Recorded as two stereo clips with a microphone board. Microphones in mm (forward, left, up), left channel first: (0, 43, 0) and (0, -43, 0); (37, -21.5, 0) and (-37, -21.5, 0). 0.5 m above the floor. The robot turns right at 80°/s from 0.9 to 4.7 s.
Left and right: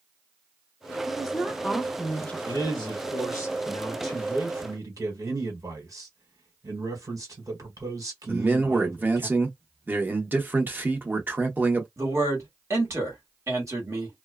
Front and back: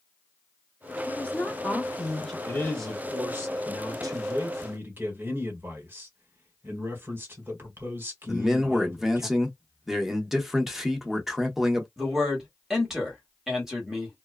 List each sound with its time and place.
1.1 s a woman speaking: 20° right, 1.1 m; by 2.4 s 85° left, 1.1 m
2.5 s a man speaking: 55° left, 1.6 m; by 9.3 s 125° right, 1.6 m
8.3 s a man speaking: 100° right, 0.7 m
12.0 s a man speaking: 100° right, 1.5 m